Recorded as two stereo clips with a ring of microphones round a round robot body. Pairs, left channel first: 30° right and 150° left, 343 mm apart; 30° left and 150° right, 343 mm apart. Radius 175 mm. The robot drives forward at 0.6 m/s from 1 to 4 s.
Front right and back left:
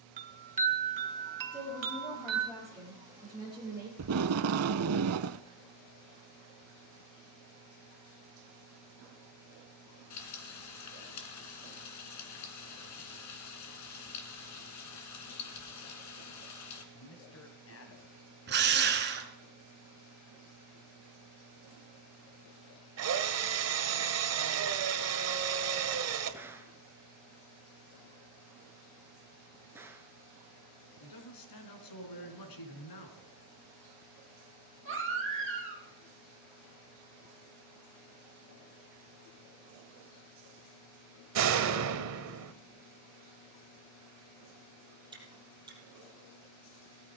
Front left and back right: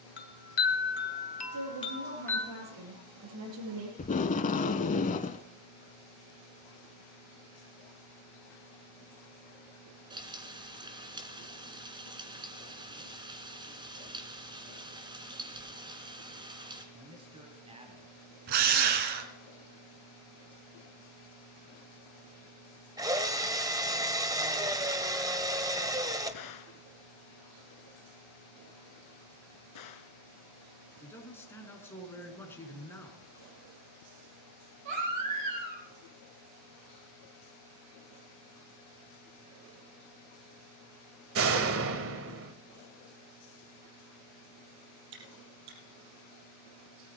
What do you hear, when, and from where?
0.2 s a chime: 85° left, 1.8 m; by 2.5 s 115° left, 1.9 m
1.5 s a woman speaking: 115° right, 8.5 m; by 3.9 s 125° right, 9 m
4.0 s tape being pulled: 100° left, 0.6 m
10.1 s frying: 75° right, 2.5 m
16.9 s a man speaking: 75° right, 2.0 m
18.5 s a drill: 150° right, 3 m
23.0 s a drill: 135° left, 1.6 m
26.3 s a gunshot: 65° left, 1.3 m
31.0 s a man speaking: 55° right, 4 m
34.9 s a baby crying: 155° right, 5.5 m
41.4 s a door slam: 170° left, 1.2 m
45.1 s chewing: 130° right, 5.5 m